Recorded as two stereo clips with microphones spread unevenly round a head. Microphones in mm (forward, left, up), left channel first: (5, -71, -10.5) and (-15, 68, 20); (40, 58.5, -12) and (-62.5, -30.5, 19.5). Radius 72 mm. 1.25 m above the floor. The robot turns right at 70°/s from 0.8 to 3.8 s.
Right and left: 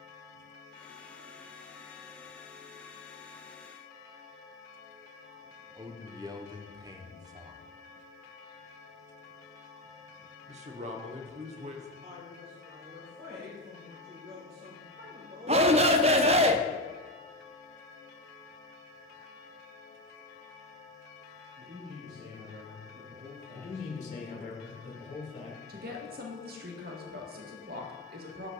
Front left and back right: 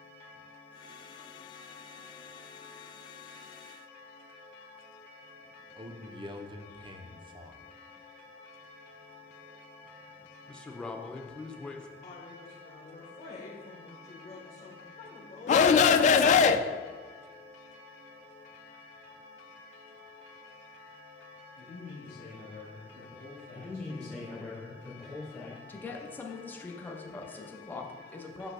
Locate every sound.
5.8 s a man speaking: 165° left, 0.6 m
10.5 s a man speaking: 95° left, 0.6 m
12.0 s a woman speaking: 65° left, 1.2 m
15.5 s a shout: 45° left, 0.5 m
21.6 s a man speaking: 70° left, 1.4 m
23.5 s a man speaking: 40° right, 2.0 m
25.7 s a woman speaking: 120° left, 1.0 m